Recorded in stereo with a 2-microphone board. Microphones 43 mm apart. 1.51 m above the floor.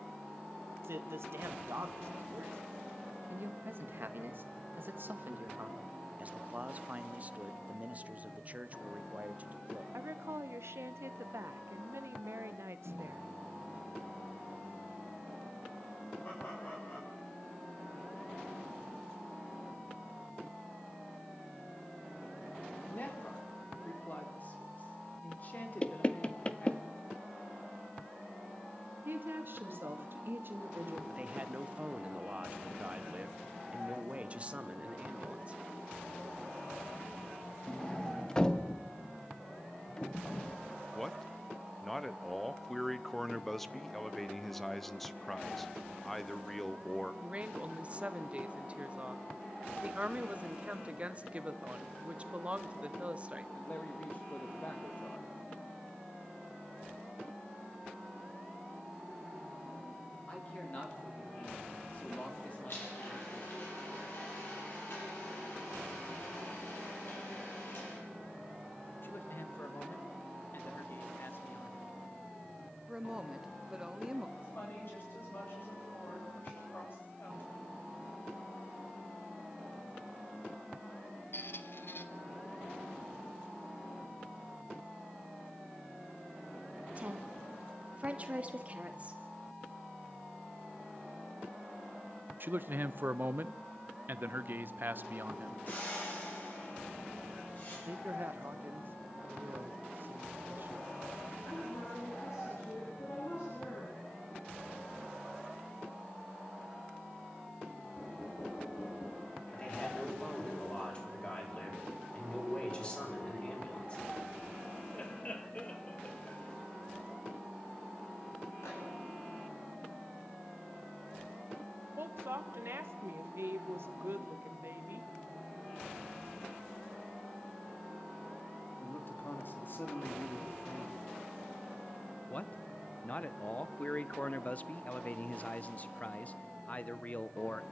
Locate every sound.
0.8 s a man speaking: 70° right (ahead or behind), 1.6 m
3.3 s a man speaking: 50° right (ahead or behind), 1.5 m
6.2 s a man speaking: 35° right (ahead or behind), 0.8 m
9.9 s a woman speaking: 80° right, 1.0 m
12.8 s a microwave: 55° right (ahead or behind), 1.6 m
16.2 s laughter: 50° left (ahead or behind), 6.5 m
22.8 s a woman speaking: 40° left (ahead or behind), 3.5 m
25.8 s knocking: 25° left (ahead or behind), 0.9 m
29.1 s a woman speaking: 55° right (ahead or behind), 2.5 m
31.1 s a man speaking: 30° right (ahead or behind), 1.1 m
37.7 s a sliding door: 20° left (ahead or behind), 1.2 m
41.0 s a man speaking: 5° left (ahead or behind), 1.0 m
47.2 s a woman speaking: 30° right (ahead or behind), 1.1 m
53.5 s a man speaking: 40° left (ahead or behind), 1.4 m
60.3 s a man speaking: 35° left (ahead or behind), 3.5 m
62.7 s a blender: 60° left (ahead or behind), 9.5 m
69.0 s a man speaking: 55° left (ahead or behind), 1.7 m
72.9 s a woman speaking: 15° right (ahead or behind), 0.9 m
74.4 s a woman speaking: 55° left (ahead or behind), 9.5 m
81.3 s a squeak: 60° left (ahead or behind), 1.1 m
87.0 s a woman speaking: 30° right (ahead or behind), 2.5 m
92.4 s a man speaking: 50° right (ahead or behind), 0.9 m
95.7 s a whoosh: 45° left (ahead or behind), 8.5 m
97.9 s a man speaking: 50° right (ahead or behind), 1.3 m
101.5 s a woman speaking: 85° left, 9 m
108.0 s knocking: 65° left (ahead or behind), 7 m
109.5 s a man speaking: 30° left (ahead or behind), 7.5 m
114.9 s laughter: 30° left (ahead or behind), 2 m
118.6 s a microwave: 85° left, 8.5 m
122.0 s a woman speaking: 60° right (ahead or behind), 1.6 m
128.8 s a man speaking: 50° left (ahead or behind), 3 m
132.3 s a man speaking: 35° left (ahead or behind), 0.6 m